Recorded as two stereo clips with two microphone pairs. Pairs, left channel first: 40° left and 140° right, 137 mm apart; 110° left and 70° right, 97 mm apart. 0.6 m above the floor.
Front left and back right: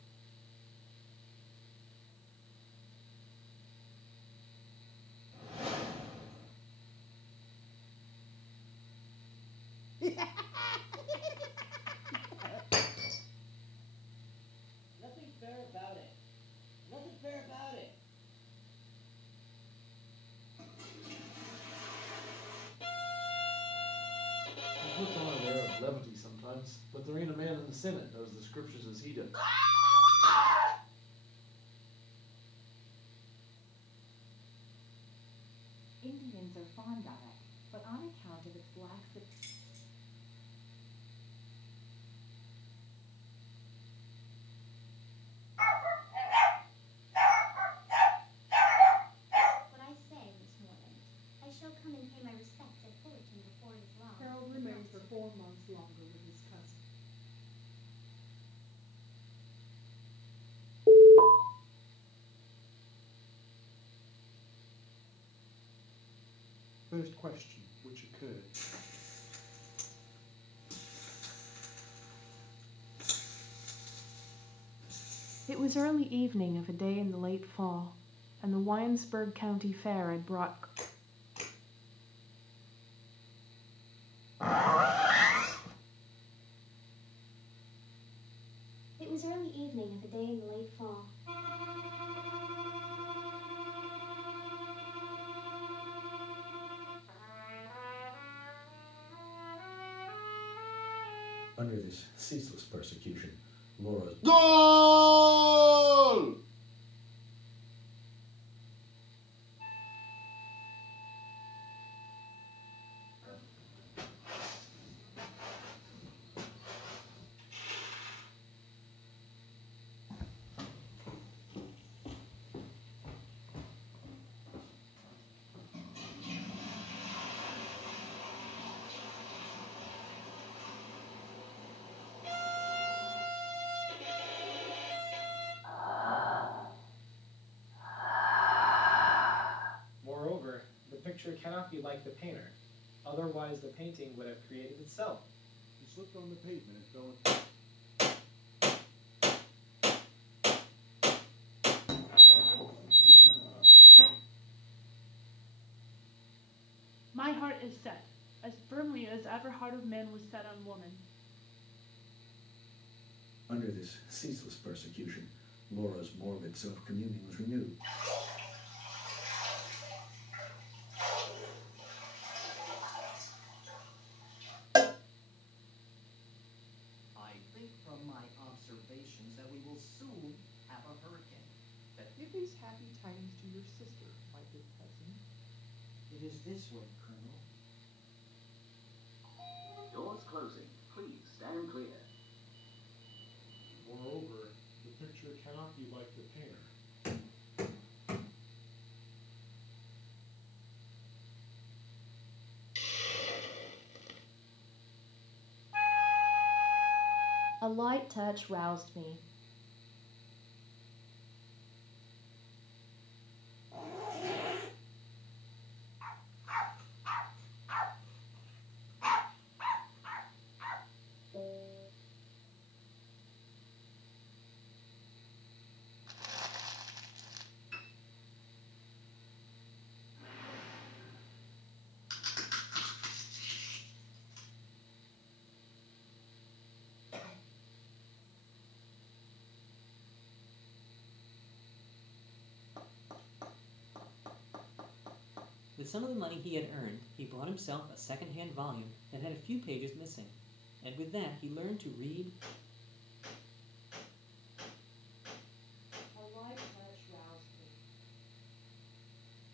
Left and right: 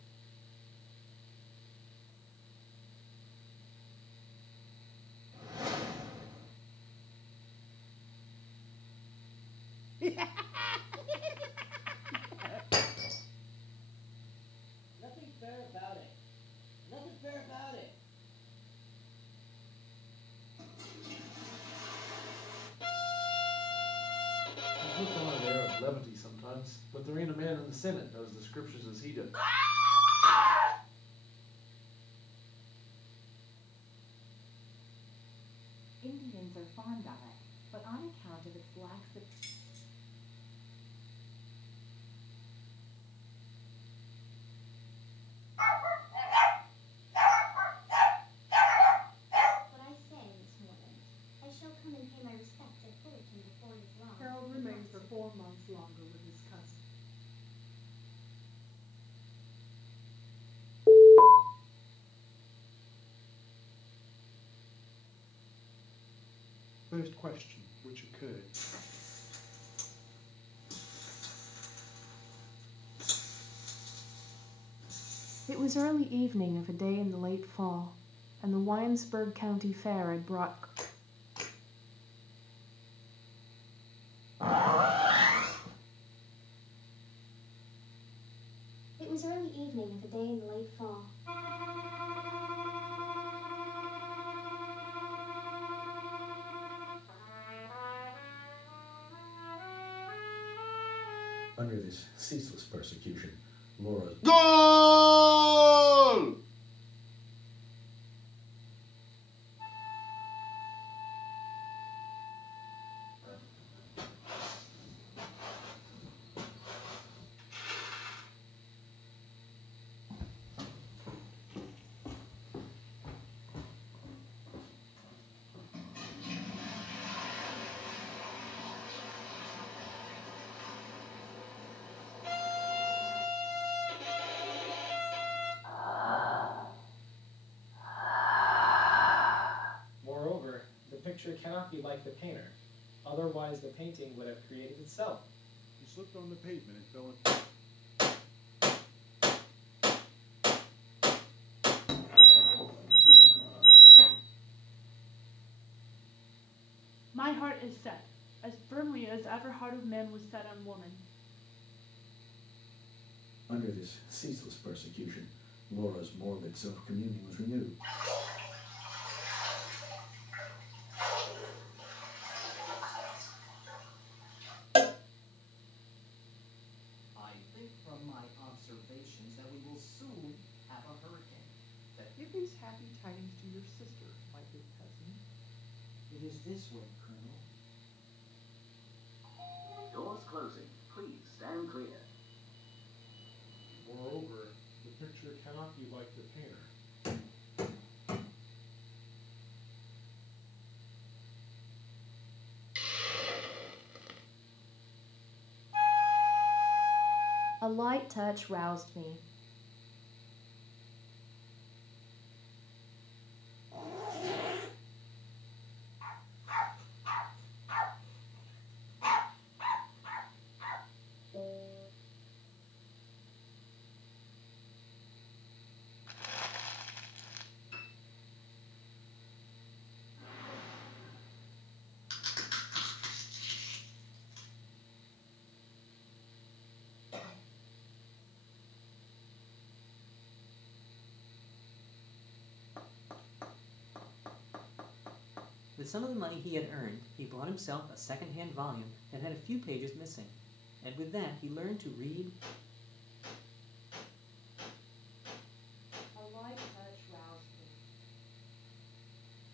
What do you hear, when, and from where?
5.3 s a whoosh: 105° right, 1.7 m
10.0 s laughter: 5° left, 0.7 m
12.7 s breaking glass: 85° left, 3.5 m
15.0 s a man speaking: 125° left, 1.8 m
20.6 s a toilet flushing: 75° right, 1.5 m
22.8 s a violin: 85° left, 0.6 m
24.8 s a man speaking: 170° left, 2 m
29.3 s a scream: 130° right, 1.0 m
36.0 s a woman speaking: 75° left, 1.1 m
39.3 s keys jangling: 160° left, 2.0 m
45.6 s a dog barking: 110° left, 5 m
49.7 s a woman speaking: 130° left, 3.5 m
54.2 s a woman speaking: 125° right, 1.0 m
60.9 s an alarm: 160° right, 1.1 m
66.9 s a man speaking: 175° left, 1.1 m
68.5 s frying: 115° left, 6 m
75.5 s a woman speaking: 70° right, 0.6 m
80.8 s a camera shutter: 80° left, 1.8 m
84.4 s a zipper: 50° right, 1.2 m
89.0 s a woman speaking: 90° left, 2.5 m
91.3 s a violin: straight behind, 1.1 m
97.1 s a trumpet: 120° left, 1.7 m
101.6 s a man speaking: 100° right, 2.0 m
104.2 s a shout: 170° right, 0.8 m
109.6 s a flute: 65° left, 1.5 m
113.2 s footsteps: 120° left, 4.5 m; by 117.3 s 95° left, 3 m
117.4 s crushing: 155° right, 2.5 m
120.1 s footsteps: 50° right, 1.4 m; by 126.7 s 100° left, 4.5 m
125.7 s a toilet flushing: 170° right, 3 m
132.2 s a violin: 160° right, 2.5 m
135.6 s breathing: 120° left, 4 m
140.0 s a man speaking: 120° left, 3 m
145.8 s a man speaking: 160° right, 0.7 m
147.2 s a gunshot: 100° right, 0.7 m
151.9 s a fire alarm: 45° left, 1.6 m
157.1 s a woman speaking: 145° left, 1.3 m
163.5 s a man speaking: 130° left, 3.5 m
167.8 s a splash: 135° right, 2 m
174.8 s a cowbell: 75° right, 0.5 m
177.2 s a man speaking: 125° left, 3.5 m
182.2 s a woman speaking: 165° left, 1.3 m
186.1 s a man speaking: 140° left, 3 m
189.2 s a sliding door: 105° right, 1.3 m
193.8 s a man speaking: 85° left, 4 m
197.1 s knocking: 115° left, 4.5 m
202.8 s a hiss: 10° left, 0.8 m
205.7 s a flute: 55° right, 0.8 m
207.6 s a woman speaking: 100° right, 0.7 m
213.7 s a zipper: 75° right, 1.4 m
216.0 s a dog barking: 125° left, 1.8 m
221.3 s a piano: 120° left, 5.5 m
226.1 s crumpling: 170° left, 0.5 m
227.7 s a piano: 130° left, 4 m
230.2 s a whoosh: 120° left, 2.5 m
232.1 s a crack: 100° left, 3.5 m
237.1 s a cough: 120° left, 2.5 m
242.8 s tapping: 175° left, 1.4 m
245.8 s a man speaking: 105° right, 1.0 m
252.4 s a gunshot: 130° left, 4.5 m
256.1 s a woman speaking: 70° left, 1.7 m